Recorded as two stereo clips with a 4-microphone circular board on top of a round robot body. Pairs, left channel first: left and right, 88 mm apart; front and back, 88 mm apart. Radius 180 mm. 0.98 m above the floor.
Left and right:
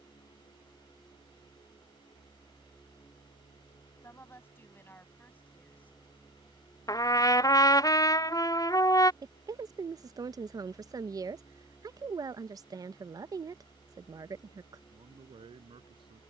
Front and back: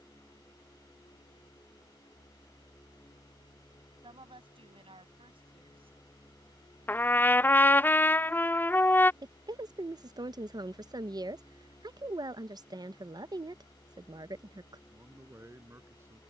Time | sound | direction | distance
4.0 | a woman speaking | 155° left | ?
6.9 | a trumpet | 60° left | ?
9.2 | a woman speaking | 140° right | ?
14.9 | a man speaking | 115° right | ?